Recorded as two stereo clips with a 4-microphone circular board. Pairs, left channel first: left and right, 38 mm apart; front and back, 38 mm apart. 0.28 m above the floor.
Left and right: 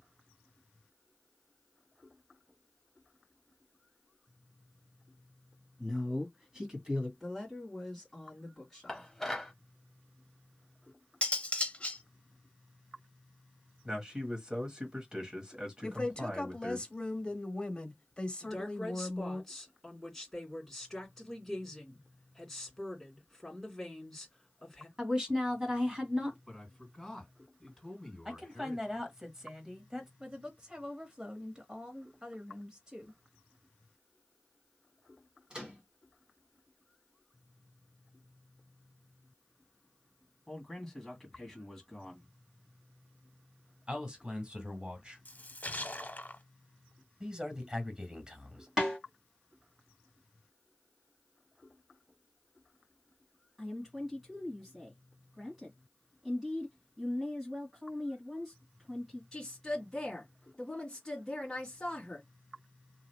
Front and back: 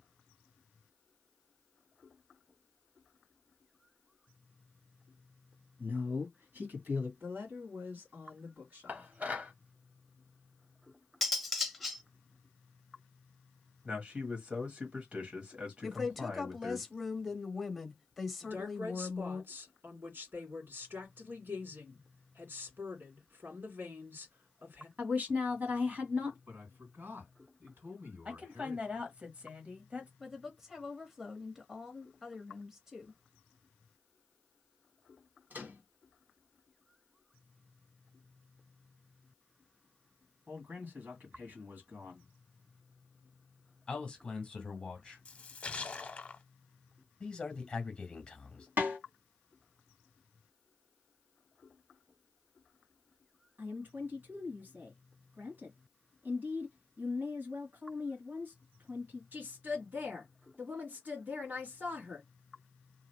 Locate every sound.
5.8 s a man speaking: 170° left, 2 m; by 7.1 s 150° right, 2 m
7.2 s a woman speaking: 170° left, 2 m
8.9 s dishes clattering: 170° left, 0.8 m
11.2 s cutlery clinking: 95° left, 0.7 m
13.8 s a man speaking: 150° right, 1.2 m
15.8 s a woman speaking: 100° left, 0.9 m
18.4 s a woman speaking: 170° left, 2.5 m
25.0 s a woman speaking: 155° right, 2 m
26.5 s a man speaking: 170° left, 3 m
28.2 s a woman speaking: 160° right, 1.2 m
30.2 s a woman speaking: 120° right, 0.9 m
35.5 s a microwave: 155° right, 1.9 m
40.5 s a man speaking: 170° left, 2 m
43.9 s a man speaking: 55° right, 1.7 m
45.2 s a splash: 60° left, 0.6 m
47.2 s a man speaking: 50° right, 1.6 m
48.8 s a snare drum: 165° right, 2.5 m
53.6 s a woman speaking: 175° right, 1.8 m
59.3 s a woman speaking: 165° left, 2.0 m